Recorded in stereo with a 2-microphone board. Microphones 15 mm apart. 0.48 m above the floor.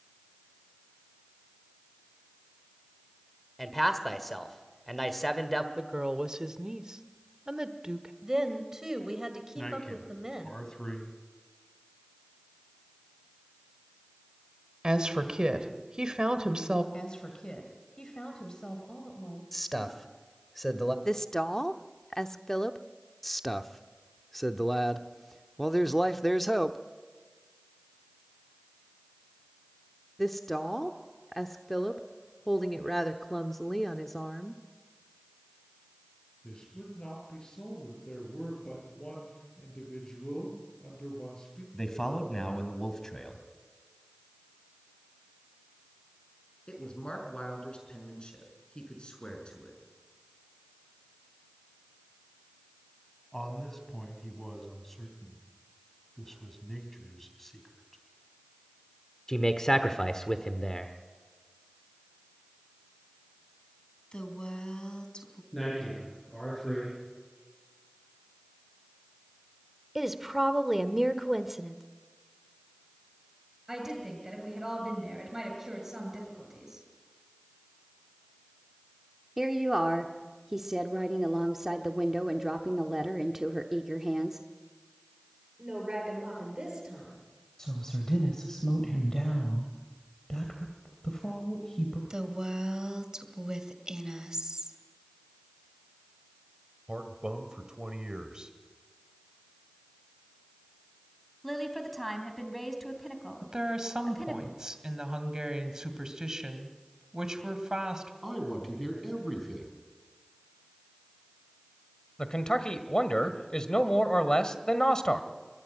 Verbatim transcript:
and past thyself, and thy seven devils. The girl was his niece, and the Duke. Then, too, we had to keep Night up King. with the men. R three. As for Kit, he found himself. As for Kit, he found himself all alone. Stuff, said the lad. This doll? asked Philip. Stuff, said the lad. Well, there's life, there's hope. This doll? asked Philip, holding it rather clumsily on his arm. This would not be sold if there were but one individual under one's feet. They followed now in the wolf trail. It was Mark Wilder's penmanship. He could swear to it. On this point he was uncertain. This was nature's secret. She makes sacrifice with him there. The world... Night King, R three. It is probably a mere coincidence. I did think that if we had all been there, it might have cured some difficulties. Here you are, he said, riding alongside the window and dropping the letter into her eager hands. No ragamuffin this time. So Sir Dennis smote him down, that would befall he... The world within us. Mark bummed for twenty years. Lily for the time had been raised to a pinnacle. But there are some points in the Hungarian superstition which were fast. I want to hear everything. The Kentucky wonder is no more or less than Nostar.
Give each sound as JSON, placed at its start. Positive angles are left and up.
{"t": 3.6, "sound": "a man speaking", "side_deg": 5, "distance_m": 1.7}
{"t": 5.8, "sound": "a woman speaking", "side_deg": -50, "distance_m": 1.3}
{"t": 8.2, "sound": "a woman speaking", "side_deg": -35, "distance_m": 2.5}
{"t": 9.6, "sound": "a man speaking", "side_deg": 40, "distance_m": 3.5}
{"t": 14.8, "sound": "a woman speaking", "side_deg": -60, "distance_m": 1.9}
{"t": 16.9, "sound": "a woman speaking", "side_deg": 60, "distance_m": 2.5}
{"t": 19.5, "sound": "a man speaking", "side_deg": 5, "distance_m": 1.8}
{"t": 21.1, "sound": "a woman speaking", "side_deg": 25, "distance_m": 0.8}
{"t": 23.2, "sound": "a man speaking", "side_deg": 5, "distance_m": 0.8}
{"t": 30.2, "sound": "a woman speaking", "side_deg": 10, "distance_m": 1.0}
{"t": 36.4, "sound": "a man speaking", "side_deg": 50, "distance_m": 9.0}
{"t": 41.7, "sound": "a man speaking", "side_deg": 35, "distance_m": 2.5}
{"t": 46.7, "sound": "a woman speaking", "side_deg": 80, "distance_m": 5.5}
{"t": 53.3, "sound": "a man speaking", "side_deg": 15, "distance_m": 4.0}
{"t": 59.3, "sound": "a man speaking", "side_deg": 35, "distance_m": 1.1}
{"t": 64.1, "sound": "a woman speaking", "side_deg": 75, "distance_m": 3.5}
{"t": 65.5, "sound": "a man speaking", "side_deg": 15, "distance_m": 8.0}
{"t": 70.0, "sound": "a woman speaking", "side_deg": -15, "distance_m": 1.3}
{"t": 73.7, "sound": "a woman speaking", "side_deg": -25, "distance_m": 8.0}
{"t": 79.4, "sound": "a woman speaking", "side_deg": -25, "distance_m": 1.2}
{"t": 85.6, "sound": "a woman speaking", "side_deg": -55, "distance_m": 9.0}
{"t": 87.6, "sound": "a woman speaking", "side_deg": 30, "distance_m": 2.5}
{"t": 92.1, "sound": "a woman speaking", "side_deg": -45, "distance_m": 2.5}
{"t": 96.9, "sound": "a man speaking", "side_deg": -55, "distance_m": 1.9}
{"t": 101.4, "sound": "a woman speaking", "side_deg": 10, "distance_m": 3.5}
{"t": 103.4, "sound": "a woman speaking", "side_deg": -40, "distance_m": 2.5}
{"t": 108.2, "sound": "a man speaking", "side_deg": 5, "distance_m": 5.0}
{"t": 112.2, "sound": "a man speaking", "side_deg": 50, "distance_m": 1.7}